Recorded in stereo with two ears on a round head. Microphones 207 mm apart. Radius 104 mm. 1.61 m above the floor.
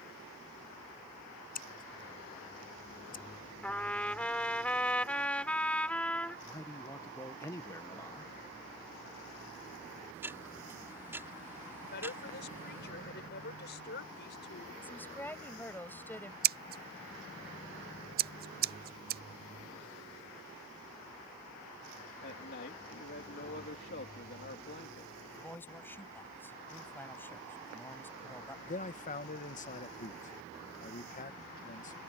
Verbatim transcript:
Why do you want to go anywhere, Milan? Better for this creature that it never disturbed these two. Some scraggy myrtles stood in... At night, we had no other shelter than our blanket. The boys wore shoebox, blue flannel shirts, with enormous pearl buttons. Then I found it inside a boot. I repacked and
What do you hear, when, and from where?
1.6 s scissors: 40° left (ahead or behind)
3.6 s a trumpet: 5° left (ahead or behind)
6.5 s a man speaking: 15° left (ahead or behind)
10.1 s ticking: 10° right (ahead or behind)
11.9 s a woman speaking: 45° left (ahead or behind)
14.8 s a woman speaking: 10° left (ahead or behind)
16.4 s scissors: 40° right (ahead or behind)
22.2 s a man speaking: 45° left (ahead or behind)
25.4 s a man speaking: 10° left (ahead or behind)
28.7 s a man speaking: 35° left (ahead or behind)